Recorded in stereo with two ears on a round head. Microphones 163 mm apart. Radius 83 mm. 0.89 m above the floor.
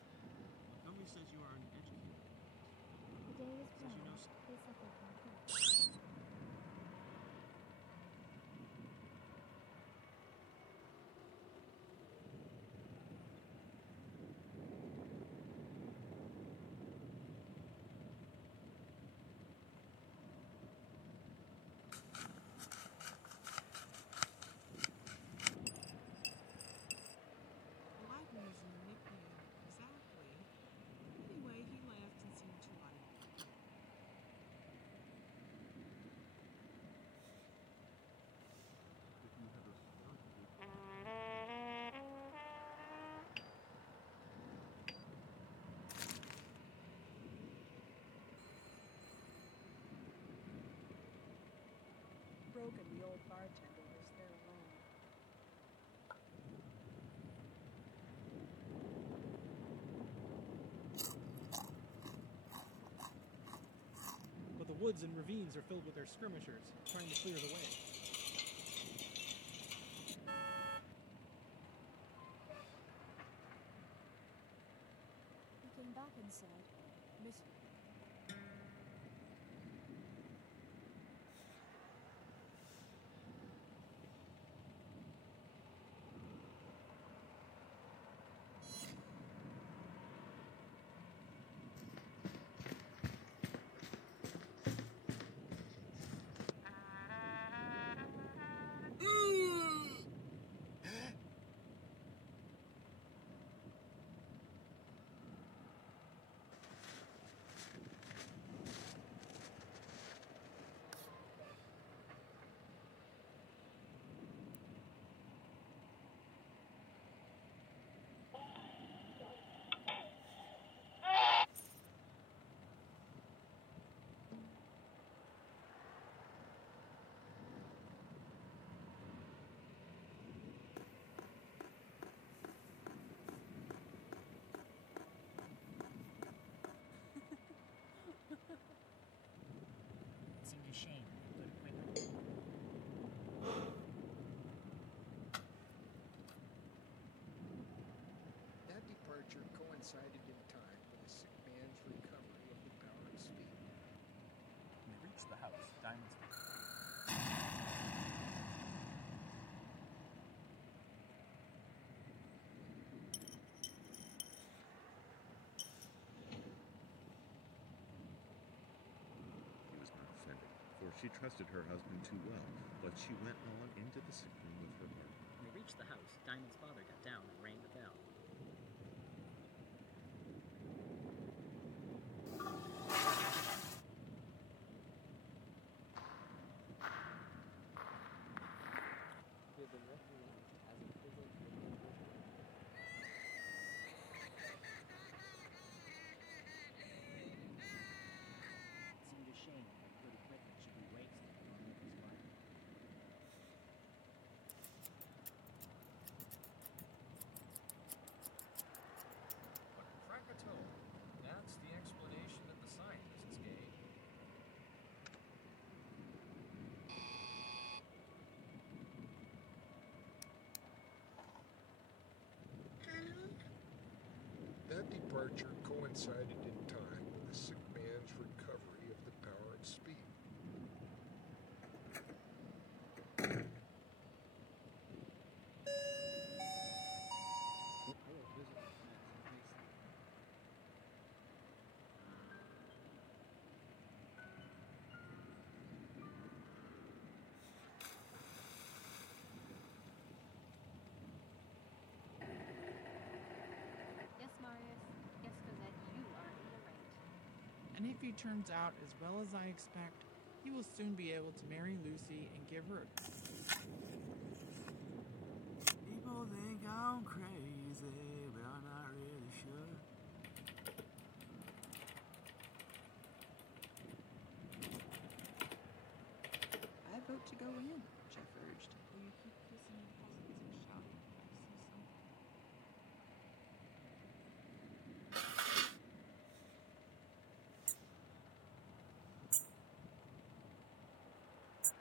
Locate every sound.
0.7 s a man speaking: 70° right (ahead or behind)
3.3 s a woman speaking: 10° left (ahead or behind)
5.5 s a siren: 70° right (ahead or behind)
21.9 s scissors: 60° left (ahead or behind)
25.7 s a dropped coin: 15° left (ahead or behind)
28.0 s a woman speaking: 30° left (ahead or behind)
33.1 s a microwave: 25° right (ahead or behind)
39.2 s a man speaking: 75° left (ahead or behind)
40.6 s a trumpet: 5° left (ahead or behind)
43.4 s hammering: centre (ahead or behind)
45.9 s crumpling: 55° left (ahead or behind)
48.4 s a phone ringing: 80° right
52.5 s a woman speaking: 15° left (ahead or behind)
56.1 s a clap: 25° left (ahead or behind)
60.9 s chewing: 20° right (ahead or behind)
64.6 s a man speaking: 45° right (ahead or behind)
66.9 s a chime: 45° left (ahead or behind)
70.3 s a car horn: 55° right (ahead or behind)
75.6 s a woman speaking: 20° right (ahead or behind)
78.3 s a guitar: 45° left (ahead or behind)
88.6 s a thud: 55° right (ahead or behind)
91.8 s running footsteps: 45° left (ahead or behind); by 96.5 s 75° left (ahead or behind)
96.6 s a trumpet: 70° left (ahead or behind)
99.0 s a scream: 30° right (ahead or behind)
100.8 s a gasp: centre (ahead or behind)
106.5 s footsteps: 65° left (ahead or behind); by 110.8 s 55° left (ahead or behind)
110.9 s writing: 70° right (ahead or behind)
114.5 s a ringtone: 15° left (ahead or behind)
118.3 s a baby crying: 10° left (ahead or behind)
121.5 s keys jangling: centre (ahead or behind)
124.3 s a snare drum: 45° left (ahead or behind)
130.8 s dripping: 65° left (ahead or behind)
136.9 s laughter: 25° left (ahead or behind)
140.4 s a man speaking: 50° left (ahead or behind)
142.0 s a cowbell: 40° left (ahead or behind)
143.4 s breathing: 35° right (ahead or behind)
145.3 s keys jangling: 90° left
148.7 s a man speaking: 55° left (ahead or behind)
154.9 s a man speaking: 15° right (ahead or behind)
156.3 s an explosion: 10° left (ahead or behind)
163.1 s a dropped coin: 30° left (ahead or behind)
166.0 s a drawer: 50° left (ahead or behind)
169.7 s a man speaking: 70° left (ahead or behind)
175.4 s a man speaking: 5° left (ahead or behind)
182.3 s a toilet flushing: 15° left (ahead or behind)
185.9 s footsteps: 70° left (ahead or behind)
189.6 s a man speaking: 30° left (ahead or behind)
192.7 s crying: 65° left (ahead or behind)
199.0 s a man speaking: 65° left (ahead or behind)
204.5 s scissors: centre (ahead or behind)
209.8 s a man speaking: 70° left (ahead or behind)
215.1 s snoring: 60° left (ahead or behind)
216.9 s a buzzer: 45° right (ahead or behind)
220.2 s a drawer: 25° left (ahead or behind)
222.8 s a child speaking: 55° left (ahead or behind)
224.7 s a man speaking: 60° left (ahead or behind)
231.6 s a door slam: 15° left (ahead or behind)
235.7 s a doorbell: 15° right (ahead or behind)
238.0 s a man speaking: 55° right (ahead or behind)
242.0 s a piano: 85° left
247.8 s a splash: 60° left (ahead or behind)
252.2 s a drill: 10° left (ahead or behind)
254.2 s a woman speaking: 5° left (ahead or behind)
257.7 s a woman speaking: 50° right (ahead or behind)
263.0 s chewing: 15° right (ahead or behind)
265.9 s singing: 10° left (ahead or behind)
270.2 s typing on a keyboard: 35° left (ahead or behind)
276.9 s a woman speaking: 35° left (ahead or behind)
278.9 s a woman speaking: 30° left (ahead or behind)
285.1 s dishes clattering: 75° right (ahead or behind)
287.7 s hammering: 65° right (ahead or behind)